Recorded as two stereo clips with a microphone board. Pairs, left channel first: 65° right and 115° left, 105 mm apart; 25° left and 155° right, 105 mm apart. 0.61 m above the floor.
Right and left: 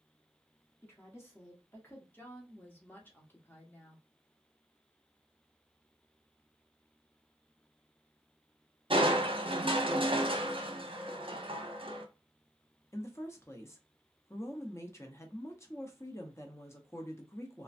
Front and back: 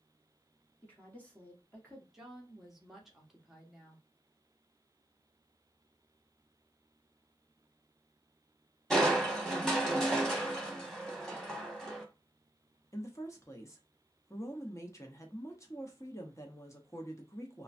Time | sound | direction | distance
0.8 | a woman speaking | 35° right | 1.2 m
2.1 | a woman speaking | 75° right | 0.8 m
8.9 | crushing | 105° left | 0.8 m
12.9 | a woman speaking | 20° right | 0.7 m